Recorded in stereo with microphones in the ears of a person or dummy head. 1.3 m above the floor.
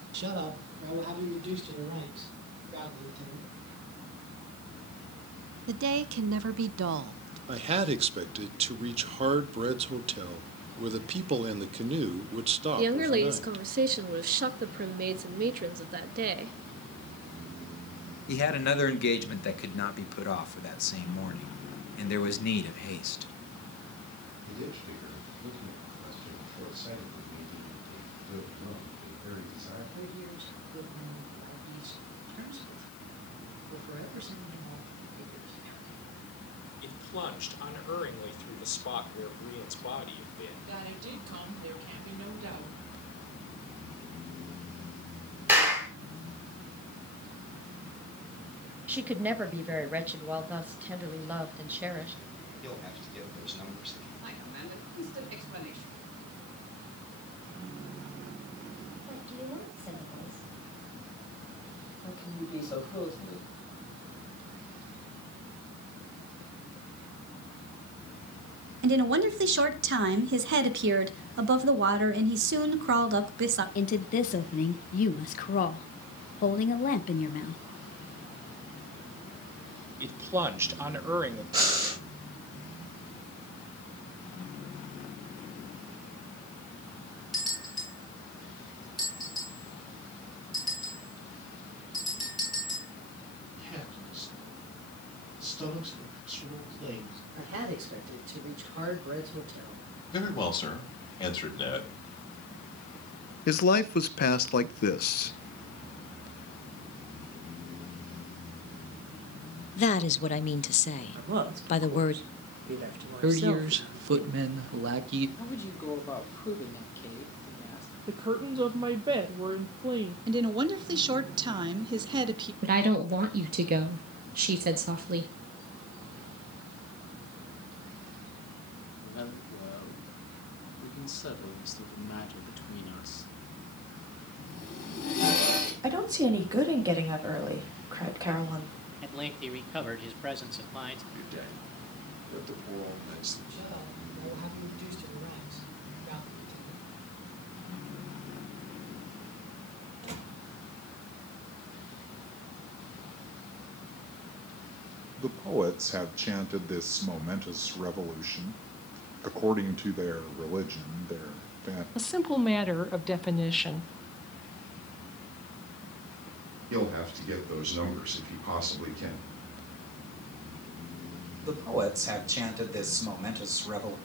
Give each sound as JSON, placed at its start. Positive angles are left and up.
{"t": 0.1, "sound": "a man speaking", "side_deg": -65, "distance_m": 1.3}
{"t": 5.7, "sound": "a woman speaking", "side_deg": -75, "distance_m": 0.5}
{"t": 7.5, "sound": "a man speaking", "side_deg": -35, "distance_m": 0.6}
{"t": 12.8, "sound": "a woman speaking", "side_deg": -45, "distance_m": 0.6}
{"t": 18.3, "sound": "a man speaking", "side_deg": 65, "distance_m": 0.9}
{"t": 24.4, "sound": "a man speaking", "side_deg": -30, "distance_m": 5.0}
{"t": 29.9, "sound": "a man speaking", "side_deg": -60, "distance_m": 4.5}
{"t": 36.8, "sound": "a man speaking", "side_deg": 70, "distance_m": 2.0}
{"t": 40.6, "sound": "a woman speaking", "side_deg": -75, "distance_m": 2.5}
{"t": 45.5, "sound": "a clap", "side_deg": -10, "distance_m": 4.0}
{"t": 48.9, "sound": "a woman speaking", "side_deg": -10, "distance_m": 1.2}
{"t": 52.6, "sound": "a man speaking", "side_deg": 0, "distance_m": 4.5}
{"t": 54.2, "sound": "a man speaking", "side_deg": -85, "distance_m": 4.5}
{"t": 59.1, "sound": "a woman speaking", "side_deg": -10, "distance_m": 3.5}
{"t": 62.0, "sound": "a man speaking", "side_deg": 20, "distance_m": 6.5}
{"t": 68.8, "sound": "a woman speaking", "side_deg": -65, "distance_m": 0.9}
{"t": 73.8, "sound": "a woman speaking", "side_deg": 50, "distance_m": 0.8}
{"t": 80.0, "sound": "a man speaking", "side_deg": -15, "distance_m": 1.1}
{"t": 81.5, "sound": "breathing", "side_deg": -20, "distance_m": 5.0}
{"t": 87.3, "sound": "a bell", "side_deg": 0, "distance_m": 7.0}
{"t": 93.5, "sound": "a man speaking", "side_deg": -5, "distance_m": 7.5}
{"t": 97.3, "sound": "a man speaking", "side_deg": -80, "distance_m": 4.0}
{"t": 100.1, "sound": "a man speaking", "side_deg": 30, "distance_m": 3.0}
{"t": 103.5, "sound": "a man speaking", "side_deg": 55, "distance_m": 0.5}
{"t": 109.8, "sound": "a woman speaking", "side_deg": 40, "distance_m": 0.5}
{"t": 111.2, "sound": "a woman speaking", "side_deg": -55, "distance_m": 1.1}
{"t": 113.2, "sound": "a man speaking", "side_deg": -70, "distance_m": 0.9}
{"t": 115.4, "sound": "a woman speaking", "side_deg": 15, "distance_m": 1.7}
{"t": 118.1, "sound": "a woman speaking", "side_deg": -25, "distance_m": 0.6}
{"t": 120.3, "sound": "a woman speaking", "side_deg": -25, "distance_m": 0.7}
{"t": 122.6, "sound": "a woman speaking", "side_deg": -45, "distance_m": 0.8}
{"t": 129.0, "sound": "a woman speaking", "side_deg": 65, "distance_m": 1.6}
{"t": 134.4, "sound": "a zipper", "side_deg": 50, "distance_m": 3.0}
{"t": 135.8, "sound": "a woman speaking", "side_deg": -20, "distance_m": 1.9}
{"t": 139.0, "sound": "a man speaking", "side_deg": 0, "distance_m": 1.1}
{"t": 141.1, "sound": "a man speaking", "side_deg": -55, "distance_m": 2.5}
{"t": 143.5, "sound": "a man speaking", "side_deg": -60, "distance_m": 5.0}
{"t": 149.8, "sound": "a microwave", "side_deg": -35, "distance_m": 1.3}
{"t": 155.2, "sound": "a man speaking", "side_deg": -15, "distance_m": 0.6}
{"t": 161.9, "sound": "a woman speaking", "side_deg": 0, "distance_m": 0.6}
{"t": 166.7, "sound": "a man speaking", "side_deg": -80, "distance_m": 2.5}
{"t": 171.4, "sound": "a man speaking", "side_deg": -15, "distance_m": 2.5}